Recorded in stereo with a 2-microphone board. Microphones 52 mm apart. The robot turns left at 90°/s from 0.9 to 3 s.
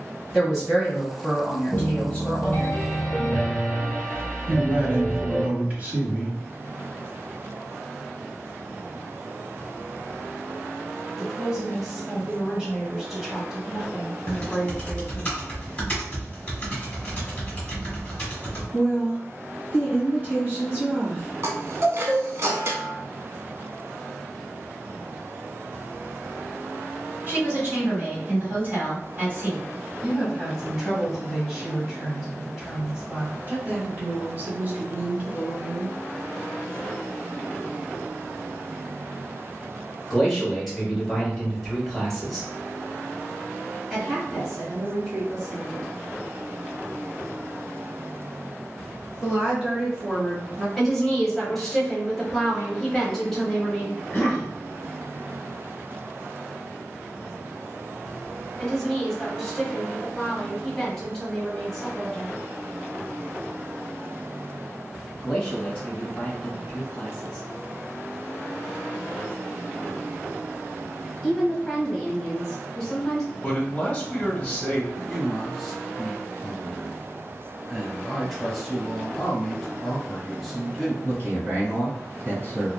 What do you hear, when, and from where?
0.3 s a woman speaking: 175° right, 1.2 m; by 2.7 s 20° left, 1.2 m
1.7 s a piano: 155° left, 2.0 m; by 5.5 s 40° left, 2.0 m
4.5 s a man speaking: 30° right (ahead or behind), 1.1 m
11.2 s a woman speaking: 10° right (ahead or behind), 1.4 m
14.3 s typing on a keyboard: 20° left (ahead or behind), 1.5 m
18.7 s a woman speaking: 30° right (ahead or behind), 1.6 m
21.4 s a chime: 55° right (ahead or behind), 0.7 m
27.3 s a woman speaking: 35° right (ahead or behind), 1.9 m
30.0 s a woman speaking: 5° right (ahead or behind), 1.6 m
33.5 s a woman speaking: 35° right (ahead or behind), 1.1 m
40.1 s a man speaking: 5° left (ahead or behind), 1.3 m
43.9 s a woman speaking: 5° left (ahead or behind), 1.7 m
49.2 s a woman speaking: 15° right (ahead or behind), 1.8 m
50.8 s a woman speaking: 5° left (ahead or behind), 1.0 m
54.0 s a cough: 30° left (ahead or behind), 1.2 m
58.6 s a woman speaking: 10° left (ahead or behind), 1.1 m
65.2 s a man speaking: 20° left (ahead or behind), 1.9 m
71.2 s a woman speaking: 10° left (ahead or behind), 1.2 m
73.4 s a man speaking: 20° left (ahead or behind), 1.1 m
74.9 s a man speaking: 5° left (ahead or behind), 0.9 m
81.0 s a man speaking: 45° right (ahead or behind), 1.5 m